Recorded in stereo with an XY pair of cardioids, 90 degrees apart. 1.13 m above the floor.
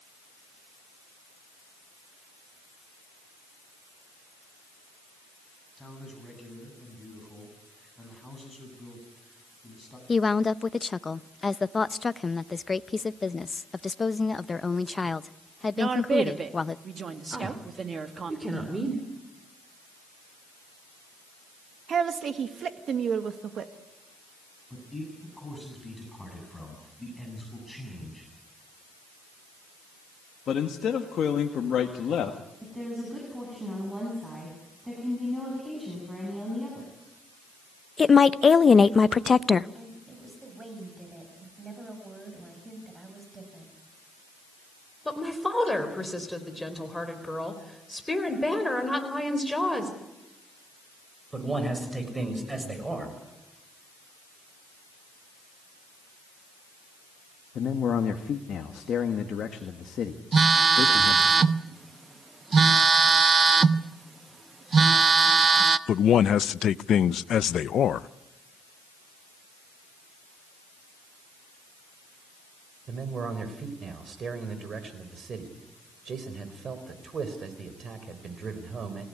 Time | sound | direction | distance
5.8 | a man speaking | 15° left | 10 m
10.1 | a woman speaking | 30° left | 0.7 m
15.8 | a woman speaking | 50° right | 2.5 m
17.3 | a woman speaking | 30° right | 3.5 m
21.9 | a woman speaking | 60° right | 1.9 m
24.7 | a man speaking | 15° left | 8 m
30.5 | a man speaking | 65° left | 1.7 m
32.6 | a woman speaking | 10° right | 8.5 m
38.0 | a woman speaking | 40° left | 0.8 m
39.8 | a woman speaking | 30° right | 7.5 m
45.0 | a woman speaking | 10° left | 4 m
51.3 | a man speaking | 25° right | 7 m
57.5 | a man speaking | 60° left | 1.7 m
60.3 | a phone buzzing | 45° right | 0.8 m
65.9 | a man speaking | 65° left | 0.5 m
72.9 | a man speaking | 55° right | 4 m